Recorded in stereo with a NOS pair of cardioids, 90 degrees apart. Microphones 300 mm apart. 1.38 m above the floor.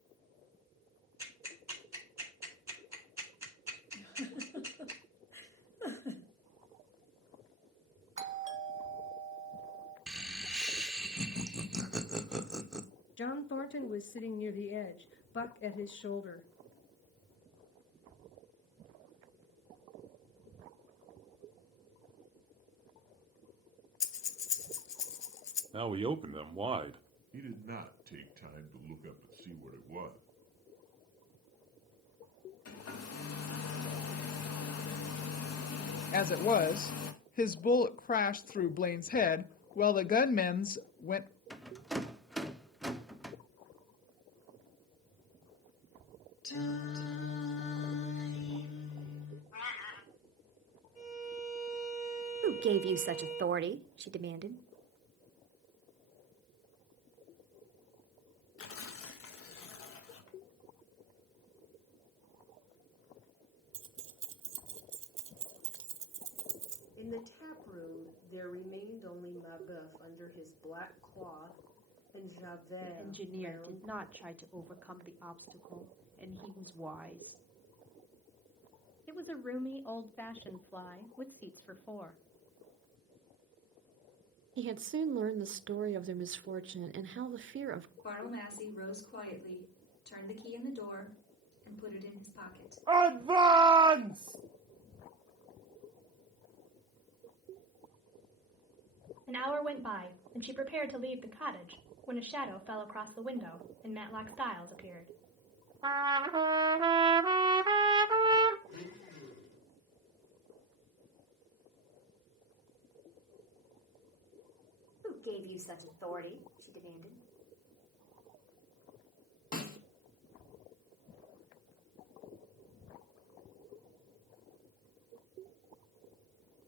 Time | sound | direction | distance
1.2 | ticking | 10° right | 3.5 m
3.9 | a giggle | 10° left | 1.6 m
8.2 | a doorbell | 20° right | 1.8 m
10.1 | laughter | straight ahead | 1.2 m
13.2 | a woman speaking | 40° left | 1.1 m
24.0 | breathing | 45° left | 0.6 m
25.7 | a man speaking | 20° right | 0.7 m
27.3 | a man speaking | 30° right | 1.3 m
32.6 | a hair dryer | 55° left | 1.3 m
36.1 | a woman speaking | 30° left | 0.6 m
41.5 | a rattle | straight ahead | 0.7 m
46.4 | singing | 45° left | 1.5 m
49.5 | a cat meowing | 60° left | 1.8 m
51.0 | a violin | 10° right | 3.5 m
52.4 | a woman speaking | 40° right | 0.6 m
58.6 | tearing paper | 45° left | 1.2 m
63.7 | keys jangling | 45° right | 0.9 m
67.0 | a woman speaking | 10° left | 2 m
72.8 | a woman speaking | 5° right | 1.0 m
79.1 | a woman speaking | 5° left | 0.9 m
84.6 | a woman speaking | 40° right | 0.7 m
88.0 | a woman speaking | 35° left | 3.5 m
92.9 | a shout | 15° right | 0.6 m
99.3 | a woman speaking | 5° right | 1.9 m
105.8 | a trumpet | 15° right | 0.7 m
108.7 | a blender | 35° left | 3.5 m
115.0 | a woman speaking | 10° left | 2.5 m
119.5 | a snare drum | 30° left | 2 m